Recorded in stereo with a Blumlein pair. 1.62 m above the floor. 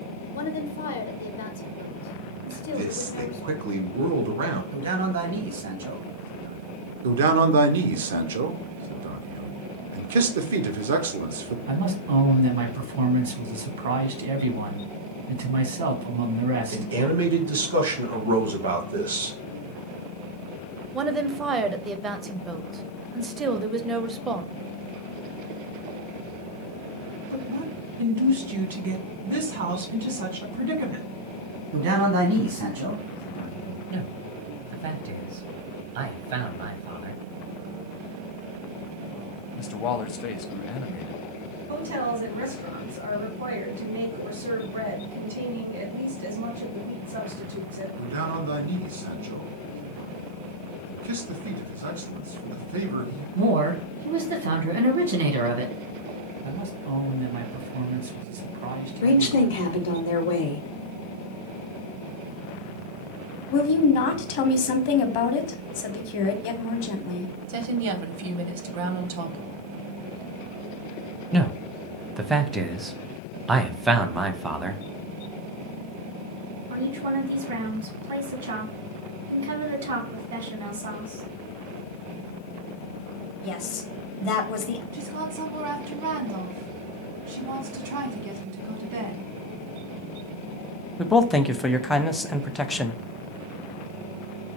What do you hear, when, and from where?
0.3 s a woman speaking: 70° left, 0.7 m
2.5 s a man speaking: 60° right, 1.1 m
4.7 s a man speaking: 65° right, 1.1 m
7.0 s a man speaking: 60° right, 0.5 m
11.7 s a man speaking: 60° right, 1.1 m
16.7 s a man speaking: 70° right, 1.1 m
20.9 s a woman speaking: 20° right, 0.5 m
27.3 s a woman speaking: 65° right, 1.2 m
31.7 s a man speaking: 55° right, 0.9 m
33.9 s a man speaking: 60° right, 0.9 m
39.5 s a man speaking: 35° left, 0.6 m
41.7 s a woman speaking: 70° right, 1.3 m
48.0 s a man speaking: 65° right, 1.3 m
53.4 s a woman speaking: 65° right, 1.2 m
56.4 s a man speaking: 60° right, 1.0 m
59.0 s a woman speaking: 65° left, 0.6 m
63.5 s a woman speaking: 50° left, 0.8 m
67.5 s a woman speaking: 55° right, 0.8 m
71.3 s a man speaking: 15° right, 0.6 m
76.7 s a woman speaking: 65° right, 1.2 m
83.4 s a woman speaking: 45° left, 0.7 m
84.9 s a woman speaking: 60° right, 1.0 m
91.0 s a man speaking: 5° left, 0.6 m